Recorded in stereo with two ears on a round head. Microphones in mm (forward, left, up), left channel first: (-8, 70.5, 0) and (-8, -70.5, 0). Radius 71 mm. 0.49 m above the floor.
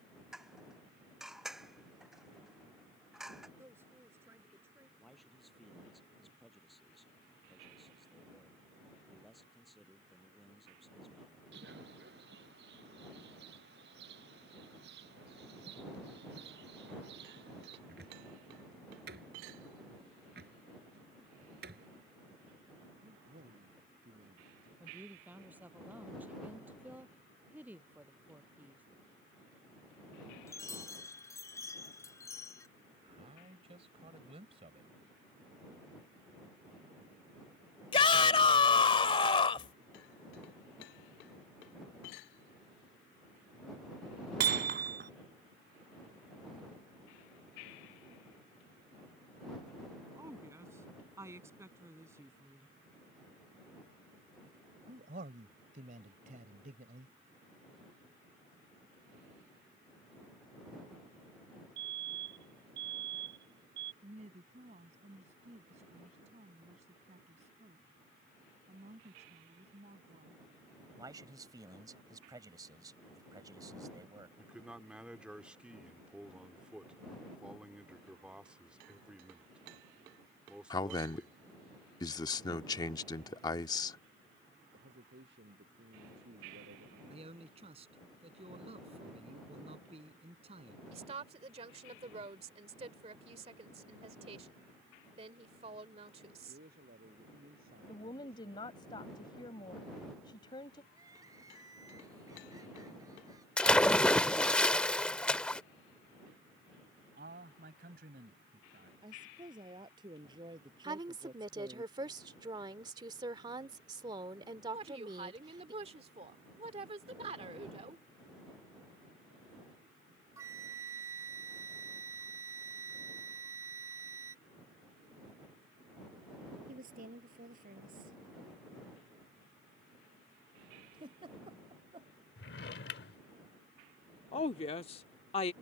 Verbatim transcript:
Those fools trying to betray. Why should his feelings, his prejudices, prejudices they were, be less considered than the whims of his mother? When Beauty found herself alone, she began to feel pity for the poor thief. I just caught a glimpse of it. Get off! Oh, yes. I expect very seafood. Who are you? Demanded Tad indignantly. You may be nuanced when you speak the strange tongue in which the captive spoke. A monkey tail with Mogwai. Why should his feelings, his prejudices, the prejudices they were? We could not manage our ski and pulled on foot, falling into crevasses every minute. Most How then is the snow changed into ice? We only trust that your love for me will not be entire. He stopped at the junction of the roads and stood for a few seconds in hesitation. Then he followed Malchus. The woman did not stop to hear more. She turned to... Ah, my countrymen. I suppose I ought to enjoy the joke. Having submitted her first drawings to Sir Hans Sloane and Doctor Mead... What are you Mead, hiding in the bushes for? Whatever's the matter, Udo? He was standing before the furnace. Oh, yes. I...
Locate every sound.
0.3 s dishes clattering: centre (ahead or behind)
3.6 s a woman speaking: 15° right (ahead or behind)
5.0 s a man speaking: centre (ahead or behind)
11.5 s a bird: 80° right
17.9 s a cupboard door: 75° right (ahead or behind)
23.0 s a man speaking: 60° right (ahead or behind)
24.8 s a woman speaking: 10° right (ahead or behind)
30.5 s a chime: 20° left (ahead or behind)
33.0 s a man speaking: 40° right (ahead or behind)
37.9 s a shout: 35° left (ahead or behind)
44.4 s hammering: 75° right (ahead or behind)
50.1 s a woman speaking: 15° right (ahead or behind)
54.9 s a man speaking: 55° right (ahead or behind)
61.8 s a fire alarm: 70° right (ahead or behind)
64.0 s a woman speaking: 50° right (ahead or behind)
71.0 s a man speaking: 25° right (ahead or behind)
74.4 s a man speaking: 5° right (ahead or behind)
80.7 s a man speaking: 25° left (ahead or behind)
84.7 s a man speaking: 80° right
87.1 s a man speaking: 40° right (ahead or behind)
90.9 s a woman speaking: 40° right (ahead or behind)
96.5 s a man speaking: 60° right (ahead or behind)
97.9 s a woman speaking: 30° left (ahead or behind)
100.9 s crying: 20° right (ahead or behind)
103.6 s a splash: 5° left (ahead or behind)
107.2 s a man speaking: 65° right (ahead or behind)
109.0 s a woman speaking: 25° right (ahead or behind)
110.8 s a woman speaking: 30° right (ahead or behind)
114.7 s a woman speaking: 40° right (ahead or behind)
120.4 s a flute: 20° right (ahead or behind)
126.7 s a woman speaking: 60° right (ahead or behind)
130.9 s a giggle: 35° right (ahead or behind)
132.4 s a drawer: 70° left (ahead or behind)
134.3 s a woman speaking: 40° left (ahead or behind)